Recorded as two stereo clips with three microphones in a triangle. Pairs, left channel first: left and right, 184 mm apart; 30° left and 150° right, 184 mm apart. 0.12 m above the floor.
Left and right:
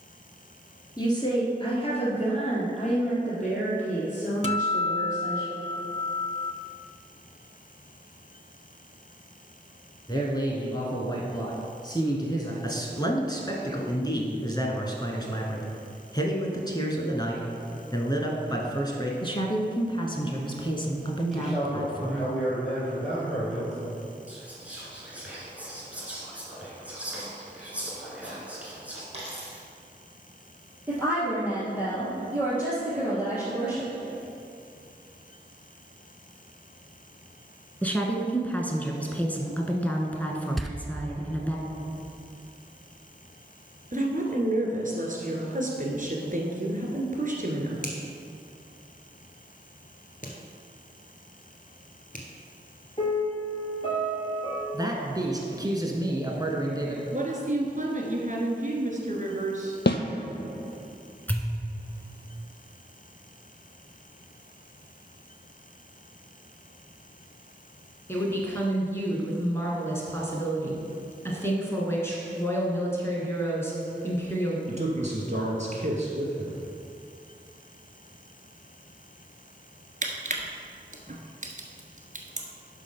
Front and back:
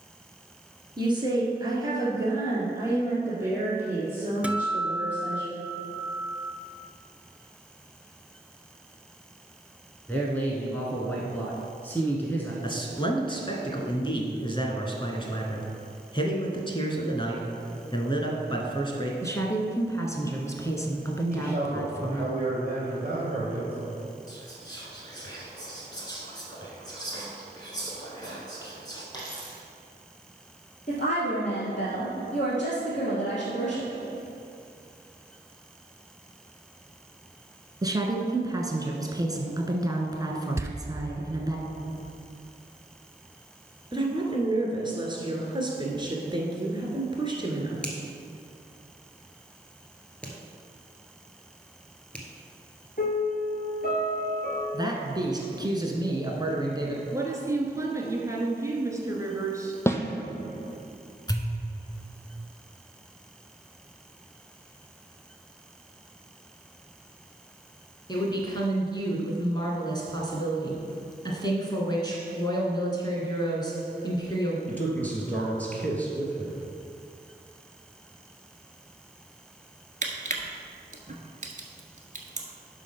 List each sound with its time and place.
1.0 s a woman speaking: 155° left, 2.5 m; by 5.4 s 130° left, 6 m
4.4 s a guitar: 130° left, 0.5 m
10.1 s a man speaking: 90° left, 1.2 m
12.6 s a man speaking: 50° left, 1.3 m
19.2 s a woman speaking: 80° left, 1.2 m
21.3 s a man speaking: 165° left, 2.5 m
24.3 s whispering: 15° right, 1.5 m
29.1 s a dropped coin: 35° right, 2.5 m
30.9 s a woman speaking: 10° right, 2.5 m
37.8 s a woman speaking: 165° left, 1.2 m
40.6 s a door slam: straight behind, 0.9 m
43.9 s a woman speaking: 95° right, 1.8 m
47.8 s a finger snap: 110° left, 1.7 m
53.0 s a piano: 35° left, 2.5 m
54.7 s a man speaking: 125° right, 1.3 m
57.1 s a woman speaking: 85° right, 1.6 m
59.9 s a snare drum: 105° left, 0.8 m
61.3 s a pop: 25° left, 1.3 m
68.1 s a woman speaking: 40° left, 1.7 m
74.7 s a man speaking: 50° right, 2 m
80.0 s crushing: 120° right, 1.2 m